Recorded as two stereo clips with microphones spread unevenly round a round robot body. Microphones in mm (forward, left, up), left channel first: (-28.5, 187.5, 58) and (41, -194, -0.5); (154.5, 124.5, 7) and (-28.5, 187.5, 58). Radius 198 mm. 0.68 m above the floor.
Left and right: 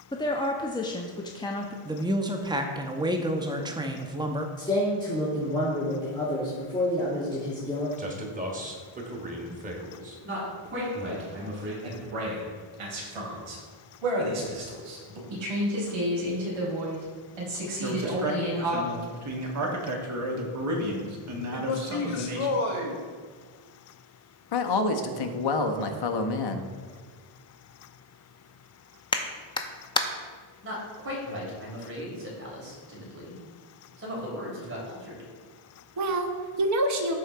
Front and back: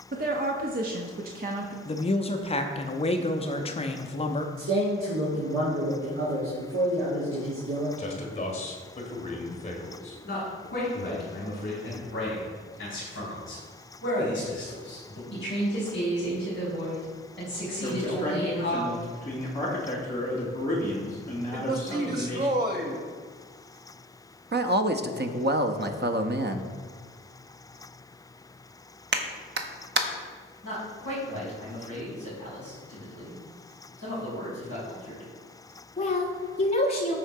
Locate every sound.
0.1 s a woman speaking: 175° right, 0.6 m
1.9 s a man speaking: 15° right, 0.6 m
4.6 s a man speaking: 175° right, 1.4 m
8.0 s a man speaking: 25° right, 1.5 m
10.2 s a man speaking: 30° right, 2 m
11.8 s a man speaking: 75° right, 3.5 m
15.3 s a woman speaking: 90° right, 4 m
17.8 s a man speaking: 85° right, 1.6 m
21.5 s a man speaking: 120° left, 2 m
24.5 s a man speaking: 120° left, 0.8 m
29.1 s a clap: 175° right, 0.5 m
30.6 s a man speaking: 140° right, 3 m
36.0 s a woman speaking: 55° right, 0.9 m